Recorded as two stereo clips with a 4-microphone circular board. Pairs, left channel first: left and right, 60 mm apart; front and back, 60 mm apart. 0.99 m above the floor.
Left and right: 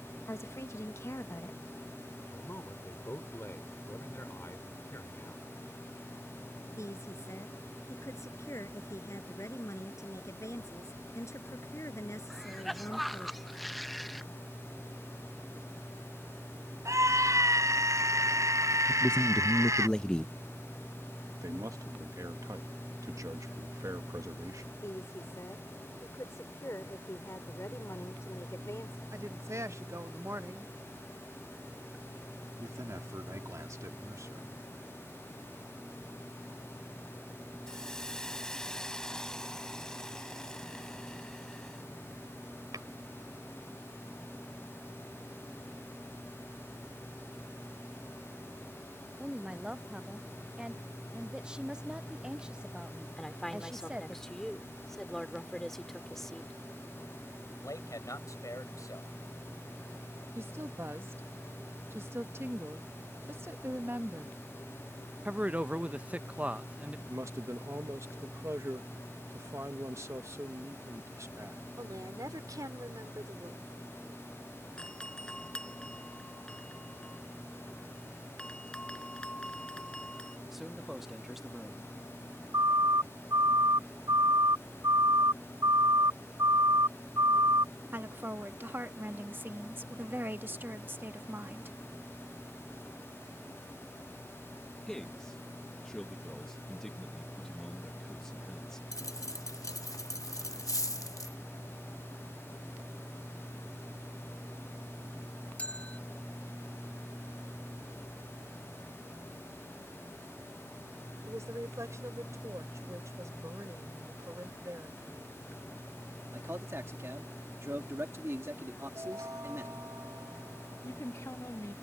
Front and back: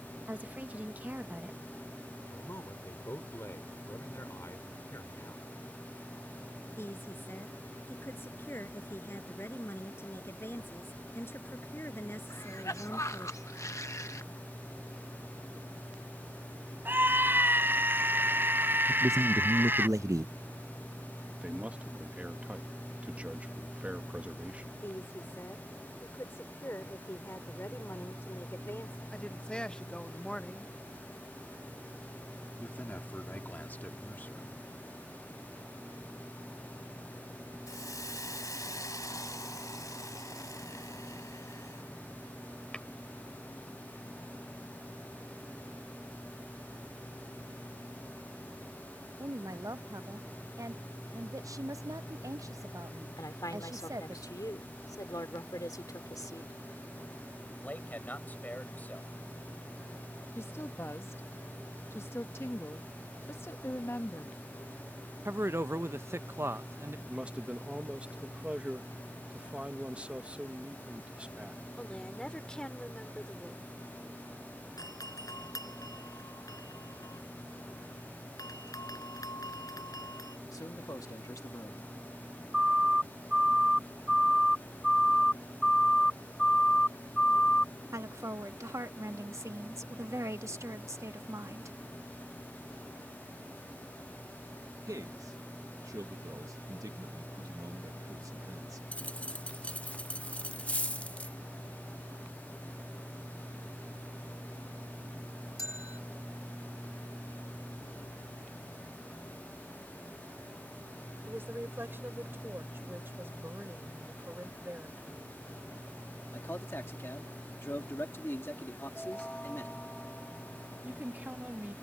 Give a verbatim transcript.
I was afraid you didn't care about it. For a moment, they both lay, rubbing their eyes and peering out. These, he said, he could secure if he had the ready money to make advances and to procure the necessary one forty. Listen to him, little lady. They must have been airtight, to judge from fair preservation. These, he said, he could secure if he had the ready money to make advances. I didn't say I should go in the morning. With an effort, I glanced at Mercer. Only my love, Pavel, and and that she must not be anxious about me. And I find myself next to you, said Lord Rufford as he took his seat. Blake had not spared himself. He still buzzed. He still tingled, just like we remembered. Cover it over with a thick cloth, and it must have been almost a pleasure to find oneself so neatly dispatched. Only I never can remember the way. Soon the post enters the room. I look forward to heart-rending scenes with a very disturbed state of mind. Pigs, shrilled the girls, indignantly putting on their coats and hats. It was the reflection of a torch which was burning in the Corinth barricade. I called a taxicab, drove direct to the executive offices, and met him. You can count on me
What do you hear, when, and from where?
0.3 s a woman speaking: 120° left
2.3 s a man speaking: 40° left
6.8 s a woman speaking: 50° left
12.3 s a cough: straight ahead
16.9 s a scream: 125° right
18.9 s a man speaking: 165° left
21.3 s a man speaking: 115° right
24.8 s a woman speaking: 50° left
29.1 s a woman speaking: 70° right
32.6 s a man speaking: 55° right
37.7 s a hiss: 10° left
42.7 s tapping: 75° right
49.2 s a woman speaking: 165° right
53.2 s a woman speaking: 5° left
57.6 s a man speaking: 65° left
60.4 s a woman speaking: 40° right
65.2 s a man speaking: 150° right
67.1 s a man speaking: 115° right
71.8 s a woman speaking: 75° right
74.8 s a doorbell: 15° left
80.5 s a man speaking: 5° right
82.5 s a siren: 95° right; by 87.7 s 75° right
87.9 s a woman speaking: 145° right
94.9 s a man speaking: 170° left
98.9 s a dropped coin: 70° left
105.6 s a bell: 20° left
111.3 s a woman speaking: 125° right
116.3 s a man speaking: 45° right
119.0 s a chime: 70° right
120.8 s a woman speaking: 120° left